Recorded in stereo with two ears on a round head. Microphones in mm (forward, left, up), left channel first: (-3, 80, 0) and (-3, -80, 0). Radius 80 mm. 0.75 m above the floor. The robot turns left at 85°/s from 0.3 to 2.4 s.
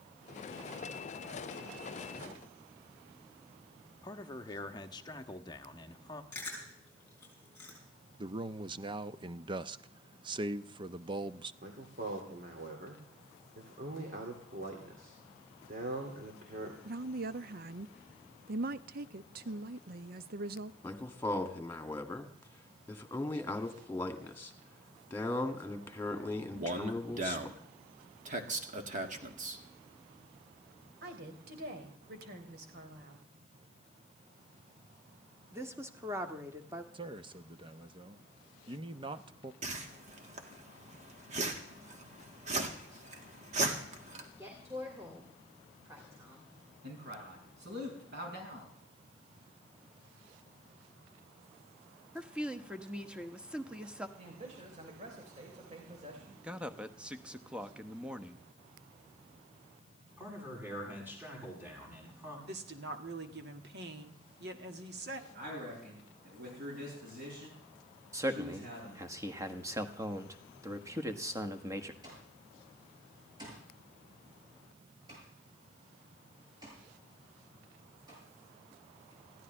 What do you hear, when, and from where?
4.0 s a man speaking: 25° left (ahead or behind), 1.1 m
6.3 s chewing: 15° left (ahead or behind), 6.5 m
8.2 s a man speaking: 25° right (ahead or behind), 0.5 m
11.6 s a man speaking: 45° right (ahead or behind), 2.5 m
16.9 s a woman speaking: 50° right (ahead or behind), 0.6 m
20.8 s a man speaking: 10° left (ahead or behind), 2 m
26.5 s a man speaking: 40° right (ahead or behind), 2 m
31.0 s a woman speaking: 55° right (ahead or behind), 3 m
35.5 s a woman speaking: 15° right (ahead or behind), 1.5 m
36.9 s a man speaking: 25° right (ahead or behind), 0.8 m
39.6 s a whoosh: 40° right (ahead or behind), 1.9 m
44.4 s a woman speaking: 15° right (ahead or behind), 2.5 m
46.8 s a man speaking: 60° right (ahead or behind), 6.5 m
52.1 s a woman speaking: 5° right (ahead or behind), 1.3 m
54.2 s a man speaking: 40° right (ahead or behind), 3.5 m
56.4 s a man speaking: 5° right (ahead or behind), 0.9 m
60.2 s a man speaking: 10° right (ahead or behind), 7.5 m
62.5 s a woman speaking: 60° right (ahead or behind), 1.8 m
65.3 s a man speaking: 55° right (ahead or behind), 8.5 m
68.1 s a man speaking: 15° right (ahead or behind), 1.3 m
72.0 s an alarm clock: 20° right (ahead or behind), 8.5 m